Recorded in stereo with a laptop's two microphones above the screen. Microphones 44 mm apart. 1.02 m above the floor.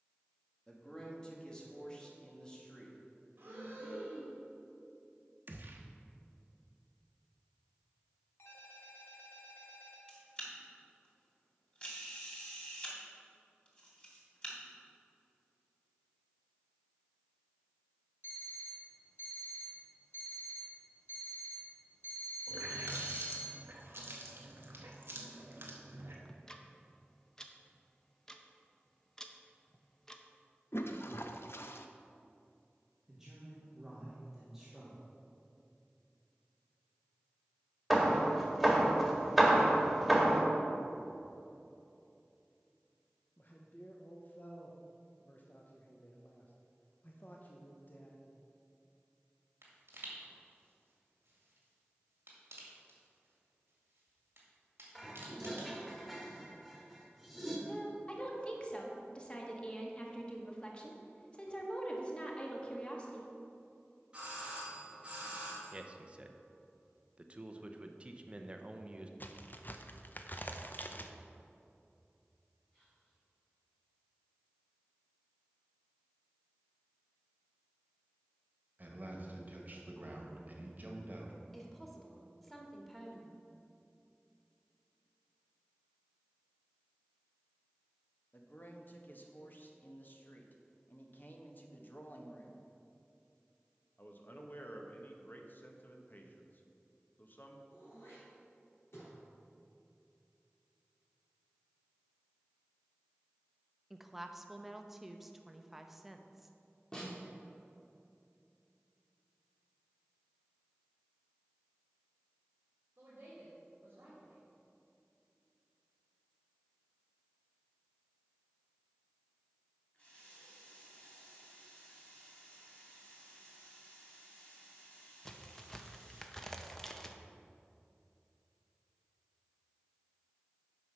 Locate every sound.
0.7 s a man speaking: 20° left (ahead or behind), 1.2 m
3.4 s breathing: 50° right (ahead or behind), 2 m
5.5 s a gunshot: 50° right (ahead or behind), 1.0 m
8.4 s a ringtone: 65° left (ahead or behind), 1.8 m
10.1 s a camera shutter: 30° left (ahead or behind), 2.5 m
18.2 s an alarm clock: 50° left (ahead or behind), 2 m
22.5 s a running tap: 60° right (ahead or behind), 0.9 m
26.2 s ticking: 15° left (ahead or behind), 0.7 m
30.7 s a toilet flushing: 65° left (ahead or behind), 0.5 m
33.1 s a man speaking: 10° right (ahead or behind), 1.1 m
37.9 s hammering: centre (ahead or behind), 1.4 m
43.4 s a man speaking: 45° left (ahead or behind), 0.7 m
49.6 s a pop: 70° right (ahead or behind), 2 m
55.0 s dishes clattering: centre (ahead or behind), 1.7 m
57.7 s a woman speaking: 25° left (ahead or behind), 1.5 m
64.1 s a doorbell: 25° right (ahead or behind), 1.9 m
65.7 s a man speaking: 30° right (ahead or behind), 0.7 m
69.2 s a crack: 45° left (ahead or behind), 0.5 m
72.7 s whispering: 15° left (ahead or behind), 3 m
78.8 s a man speaking: 45° right (ahead or behind), 1.5 m
81.5 s a woman speaking: 5° left (ahead or behind), 1.8 m
88.3 s a man speaking: 45° left (ahead or behind), 1.1 m
94.0 s a man speaking: 45° left (ahead or behind), 1.0 m
97.7 s throat clearing: 75° left (ahead or behind), 3 m
103.9 s a woman speaking: 5° right (ahead or behind), 0.8 m
106.9 s a snare drum: 15° left (ahead or behind), 1.4 m
113.0 s a woman speaking: 50° right (ahead or behind), 2.5 m
119.9 s a running tap: 30° left (ahead or behind), 1.7 m
125.2 s a crack: 10° left (ahead or behind), 0.7 m